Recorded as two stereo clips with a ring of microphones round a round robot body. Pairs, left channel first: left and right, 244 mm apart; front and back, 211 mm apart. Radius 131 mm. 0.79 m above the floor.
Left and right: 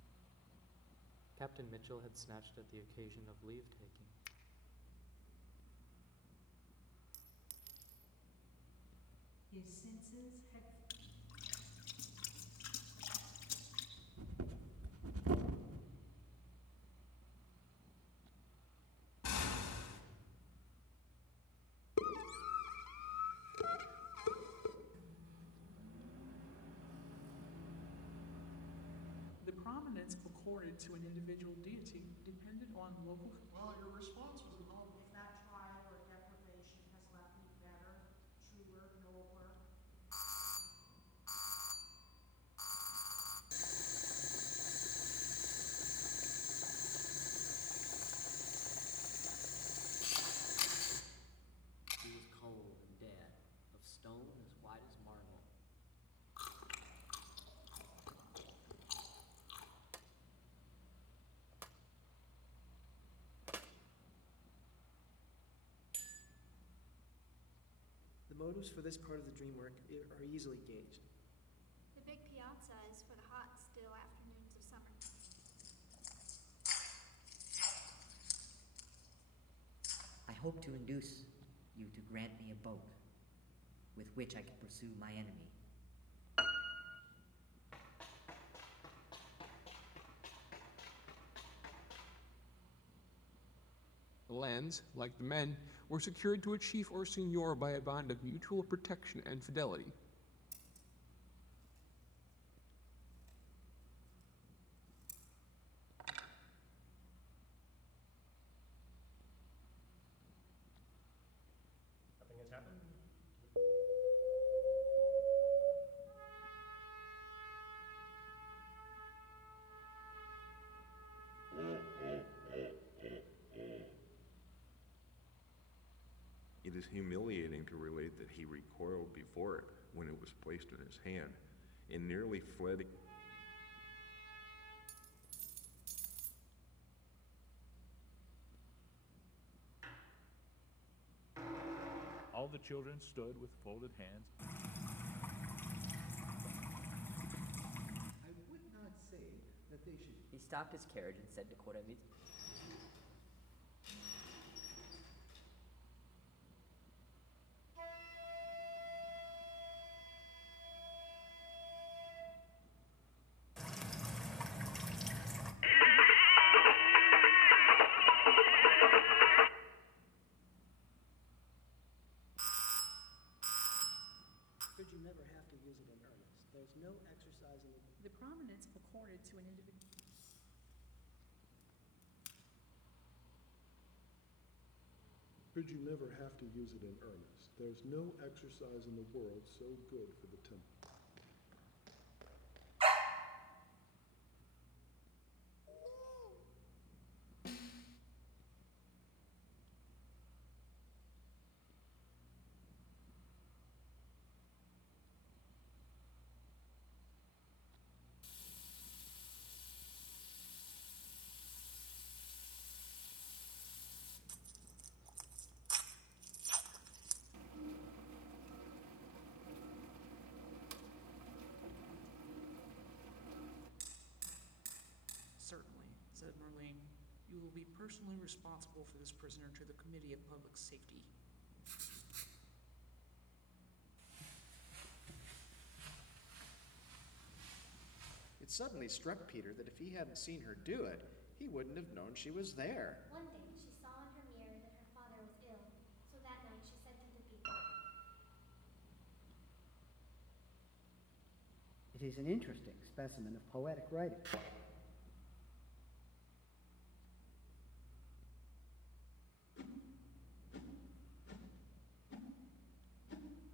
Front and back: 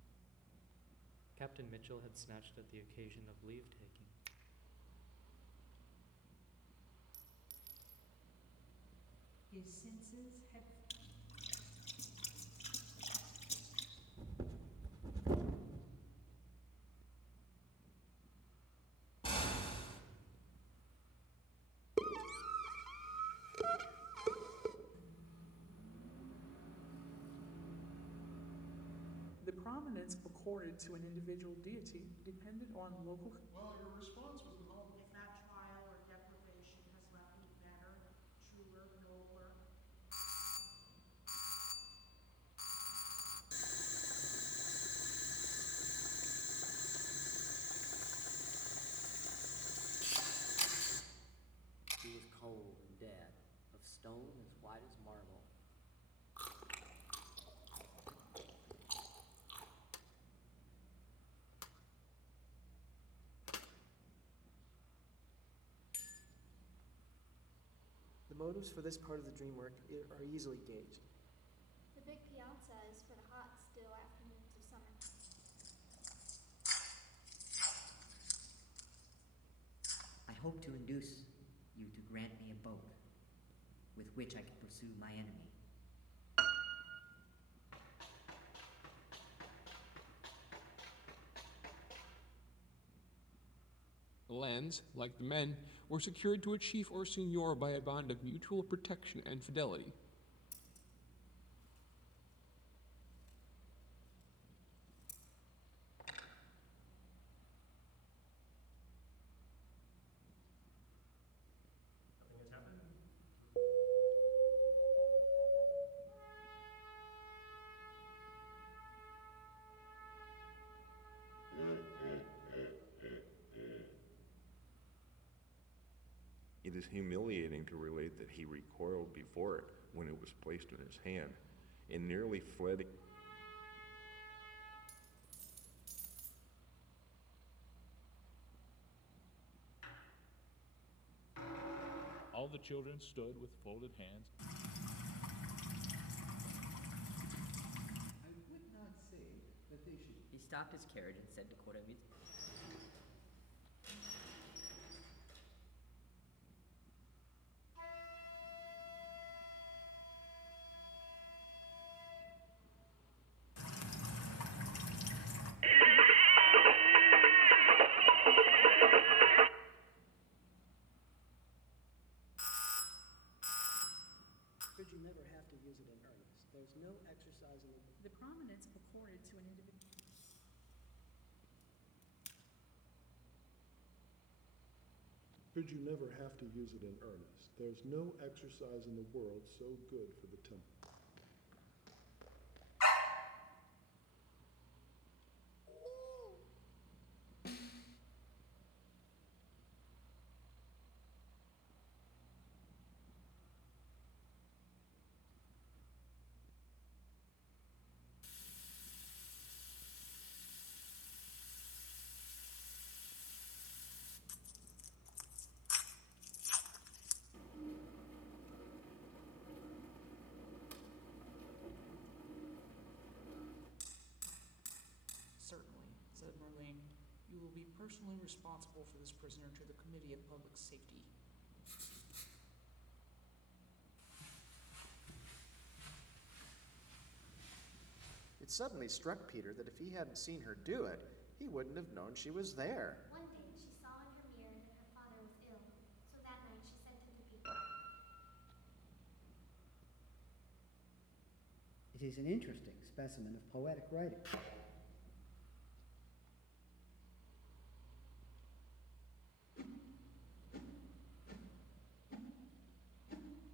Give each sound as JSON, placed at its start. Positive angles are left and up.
{"t": 1.4, "sound": "a man speaking", "azimuth_deg": -160, "distance_m": 1.0}
{"t": 4.2, "sound": "a finger snap", "azimuth_deg": 120, "distance_m": 1.1}
{"t": 7.1, "sound": "a clink", "azimuth_deg": -105, "distance_m": 3.0}
{"t": 9.5, "sound": "a woman speaking", "azimuth_deg": 50, "distance_m": 7.5}
{"t": 10.9, "sound": "a splash", "azimuth_deg": 60, "distance_m": 2.5}
{"t": 14.0, "sound": "breathing", "azimuth_deg": -105, "distance_m": 1.4}
{"t": 19.2, "sound": "an explosion", "azimuth_deg": 65, "distance_m": 3.0}
{"t": 22.0, "sound": "a scream", "azimuth_deg": 90, "distance_m": 2.5}
{"t": 24.9, "sound": "a microwave", "azimuth_deg": -55, "distance_m": 4.0}
{"t": 29.4, "sound": "a woman speaking", "azimuth_deg": 75, "distance_m": 2.0}
{"t": 33.5, "sound": "a woman speaking", "azimuth_deg": -65, "distance_m": 5.0}
{"t": 35.0, "sound": "a woman speaking", "azimuth_deg": 10, "distance_m": 9.5}
{"t": 40.1, "sound": "a doorbell", "azimuth_deg": 20, "distance_m": 1.3}
{"t": 43.5, "sound": "boiling", "azimuth_deg": 35, "distance_m": 1.6}
{"t": 50.0, "sound": "a camera shutter", "azimuth_deg": 60, "distance_m": 6.5}
{"t": 52.0, "sound": "a man speaking", "azimuth_deg": 80, "distance_m": 2.0}
{"t": 56.4, "sound": "chewing", "azimuth_deg": 80, "distance_m": 3.0}
{"t": 59.9, "sound": "a drawer", "azimuth_deg": -10, "distance_m": 0.8}
{"t": 65.9, "sound": "a bell", "azimuth_deg": -25, "distance_m": 1.3}
{"t": 68.3, "sound": "a man speaking", "azimuth_deg": 110, "distance_m": 1.3}
{"t": 72.0, "sound": "a woman speaking", "azimuth_deg": -105, "distance_m": 2.0}
{"t": 75.0, "sound": "tearing paper", "azimuth_deg": 35, "distance_m": 3.0}
{"t": 80.3, "sound": "a man speaking", "azimuth_deg": -40, "distance_m": 1.5}
{"t": 86.4, "sound": "a piano", "azimuth_deg": -175, "distance_m": 0.6}
{"t": 87.7, "sound": "running footsteps", "azimuth_deg": 0, "distance_m": 8.0}
{"t": 94.3, "sound": "a man speaking", "azimuth_deg": 30, "distance_m": 0.5}
{"t": 100.5, "sound": "scissors", "azimuth_deg": -10, "distance_m": 4.5}
{"t": 106.0, "sound": "cutlery clinking", "azimuth_deg": -60, "distance_m": 1.6}
{"t": 112.2, "sound": "a man speaking", "azimuth_deg": 0, "distance_m": 5.0}
{"t": 113.6, "sound": "an alarm", "azimuth_deg": -60, "distance_m": 1.8}
{"t": 116.1, "sound": "a trumpet", "azimuth_deg": -80, "distance_m": 7.0}
{"t": 121.5, "sound": "laughter", "azimuth_deg": -25, "distance_m": 1.3}
{"t": 126.6, "sound": "a man speaking", "azimuth_deg": 130, "distance_m": 0.9}
{"t": 132.9, "sound": "a trumpet", "azimuth_deg": -65, "distance_m": 7.0}
{"t": 134.9, "sound": "a dropped coin", "azimuth_deg": -90, "distance_m": 2.0}
{"t": 139.8, "sound": "a squeak", "azimuth_deg": -15, "distance_m": 3.5}
{"t": 142.3, "sound": "a man speaking", "azimuth_deg": 25, "distance_m": 0.5}
{"t": 144.4, "sound": "dripping", "azimuth_deg": 10, "distance_m": 1.4}
{"t": 148.2, "sound": "a man speaking", "azimuth_deg": -45, "distance_m": 2.5}
{"t": 150.3, "sound": "a man speaking", "azimuth_deg": -10, "distance_m": 1.5}
{"t": 152.1, "sound": "dishes clattering", "azimuth_deg": 80, "distance_m": 7.5}
{"t": 157.8, "sound": "a flute", "azimuth_deg": -30, "distance_m": 5.5}
{"t": 163.6, "sound": "dripping", "azimuth_deg": 0, "distance_m": 1.9}
{"t": 165.6, "sound": "singing", "azimuth_deg": 115, "distance_m": 0.5}
{"t": 172.4, "sound": "a doorbell", "azimuth_deg": -40, "distance_m": 2.0}
{"t": 174.8, "sound": "a man speaking", "azimuth_deg": 45, "distance_m": 2.0}
{"t": 178.0, "sound": "a woman speaking", "azimuth_deg": -40, "distance_m": 1.5}
{"t": 179.8, "sound": "tape being pulled", "azimuth_deg": 55, "distance_m": 1.8}
{"t": 185.6, "sound": "a man speaking", "azimuth_deg": 135, "distance_m": 0.9}
{"t": 190.8, "sound": "running footsteps", "azimuth_deg": -40, "distance_m": 8.0}
{"t": 192.8, "sound": "a dog barking", "azimuth_deg": -20, "distance_m": 2.0}
{"t": 195.7, "sound": "a bird", "azimuth_deg": 65, "distance_m": 1.6}
{"t": 197.4, "sound": "a snare drum", "azimuth_deg": 40, "distance_m": 1.0}
{"t": 208.2, "sound": "frying", "azimuth_deg": 20, "distance_m": 1.9}
{"t": 214.3, "sound": "tearing paper", "azimuth_deg": -20, "distance_m": 0.6}
{"t": 217.3, "sound": "dishes clattering", "azimuth_deg": -85, "distance_m": 1.7}
{"t": 223.8, "sound": "hammering", "azimuth_deg": -35, "distance_m": 9.0}
{"t": 225.4, "sound": "a woman speaking", "azimuth_deg": -120, "distance_m": 1.3}
{"t": 231.6, "sound": "writing", "azimuth_deg": -65, "distance_m": 2.5}
{"t": 234.0, "sound": "footsteps", "azimuth_deg": -25, "distance_m": 4.0}
{"t": 238.4, "sound": "a man speaking", "azimuth_deg": 115, "distance_m": 1.2}
{"t": 243.1, "sound": "a woman speaking", "azimuth_deg": -20, "distance_m": 6.5}
{"t": 247.4, "sound": "a piano", "azimuth_deg": -95, "distance_m": 8.0}
{"t": 251.9, "sound": "a man speaking", "azimuth_deg": 10, "distance_m": 1.0}
{"t": 254.2, "sound": "a thud", "azimuth_deg": -45, "distance_m": 2.5}
{"t": 259.6, "sound": "a whoosh", "azimuth_deg": 45, "distance_m": 3.0}